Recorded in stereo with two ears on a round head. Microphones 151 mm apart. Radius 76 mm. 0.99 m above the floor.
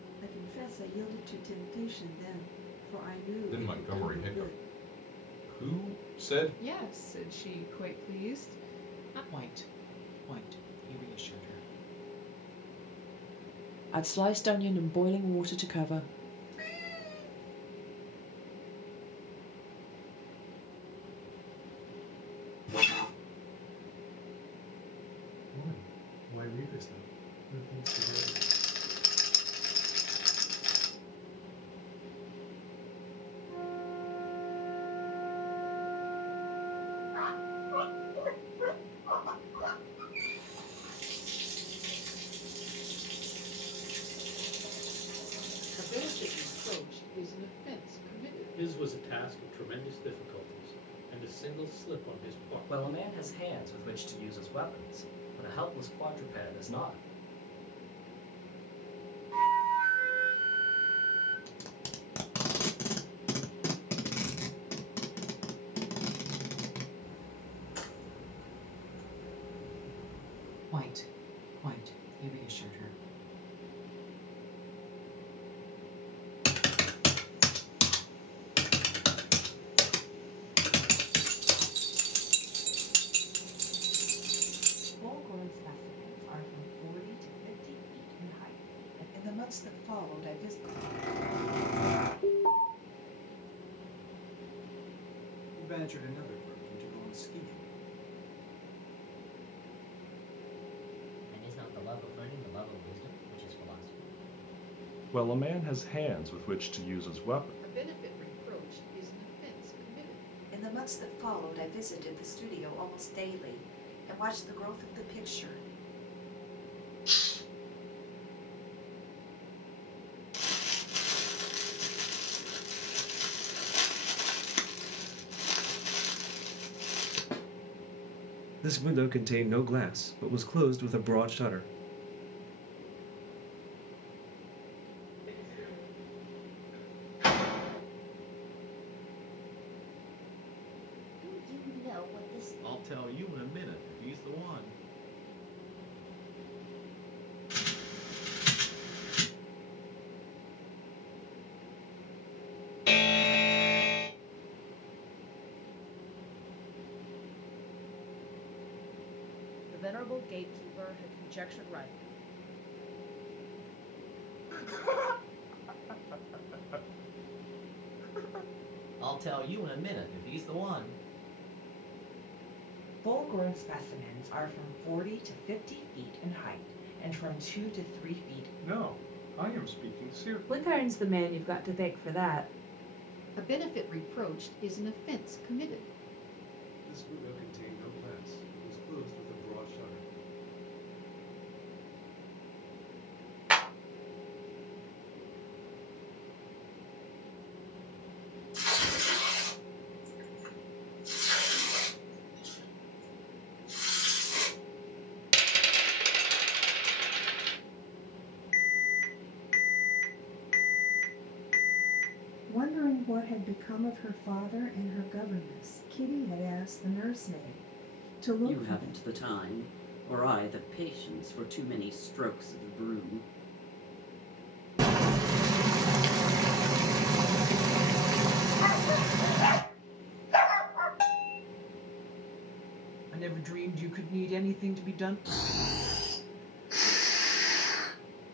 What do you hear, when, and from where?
0.2 s a woman speaking: 65° left (ahead or behind), 1.9 m
3.5 s a man speaking: 35° left (ahead or behind), 1.2 m
6.6 s a woman speaking: 50° left (ahead or behind), 0.8 m
9.3 s a woman speaking: 40° left (ahead or behind), 0.9 m
13.9 s a woman speaking: 35° left (ahead or behind), 0.5 m
16.3 s a cat meowing: 75° left (ahead or behind), 2 m
22.7 s a guitar: 45° left (ahead or behind), 0.8 m
25.5 s a man speaking: 75° left (ahead or behind), 2.5 m
27.9 s a rattle: 55° left (ahead or behind), 0.6 m
33.5 s a flute: 15° left (ahead or behind), 1.3 m
37.1 s a squeak: 50° left (ahead or behind), 2.5 m
40.1 s a running tap: 40° right (ahead or behind), 1.0 m
45.8 s a woman speaking: 65° left (ahead or behind), 2 m
48.6 s a man speaking: 70° left (ahead or behind), 2 m
52.7 s a man speaking: 70° left (ahead or behind), 1.8 m
59.3 s a flute: 30° right (ahead or behind), 0.6 m
61.5 s tape being pulled: 15° left (ahead or behind), 0.5 m
67.0 s a splash: 80° left, 2 m
70.7 s a woman speaking: 30° right (ahead or behind), 1.1 m
76.5 s typing on a keyboard: 35° left (ahead or behind), 0.8 m
80.9 s keys jangling: 40° right (ahead or behind), 0.9 m
85.0 s a woman speaking: 40° right (ahead or behind), 1.3 m
89.1 s a woman speaking: 55° left (ahead or behind), 2.0 m
90.6 s a zipper: 70° left (ahead or behind), 2.5 m
92.2 s an alarm: 65° left (ahead or behind), 2 m
95.6 s a man speaking: 65° left (ahead or behind), 1.5 m
101.3 s a man speaking: 80° left, 2.5 m
105.1 s a man speaking: 5° left (ahead or behind), 0.5 m
107.6 s a woman speaking: 50° right (ahead or behind), 1.0 m
110.5 s a woman speaking: 70° left (ahead or behind), 1.9 m
117.1 s a hiss: 70° left (ahead or behind), 2.5 m
120.3 s crumpling: 35° left (ahead or behind), 0.5 m
127.3 s a snare drum: 15° left (ahead or behind), 0.8 m
128.6 s a man speaking: 65° right (ahead or behind), 0.5 m
135.3 s a door slam: 80° left, 1.7 m
141.2 s a woman speaking: 25° right (ahead or behind), 1.1 m
142.6 s a man speaking: 70° right (ahead or behind), 0.6 m
147.5 s a bird: 75° left (ahead or behind), 1.7 m
152.9 s a buzzer: 65° left (ahead or behind), 0.7 m
159.7 s a woman speaking: 5° right (ahead or behind), 0.5 m
164.5 s laughter: 15° left (ahead or behind), 0.6 m
169.0 s a man speaking: 40° right (ahead or behind), 1.2 m
173.0 s a woman speaking: 55° left (ahead or behind), 1.3 m
178.6 s a man speaking: 60° right (ahead or behind), 0.9 m
180.5 s a woman speaking: 15° right (ahead or behind), 0.8 m
183.4 s a woman speaking: 45° left (ahead or behind), 0.7 m
186.9 s a man speaking: 75° left (ahead or behind), 2.5 m
193.5 s a clap: 5° right (ahead or behind), 0.8 m
198.5 s tearing paper: 80° left, 2 m
205.3 s a rattle: 50° right (ahead or behind), 1.2 m
208.5 s an alarm: 75° left (ahead or behind), 1.1 m
212.5 s a woman speaking: 40° left (ahead or behind), 1.4 m
218.4 s a woman speaking: 75° left (ahead or behind), 1.5 m
224.8 s boiling: 20° right (ahead or behind), 0.5 m
228.6 s a dog barking: 35° left (ahead or behind), 0.5 m
231.0 s a bell: 55° left (ahead or behind), 1.3 m
233.1 s a woman speaking: centre (ahead or behind), 0.9 m
235.2 s snoring: 65° left (ahead or behind), 1.8 m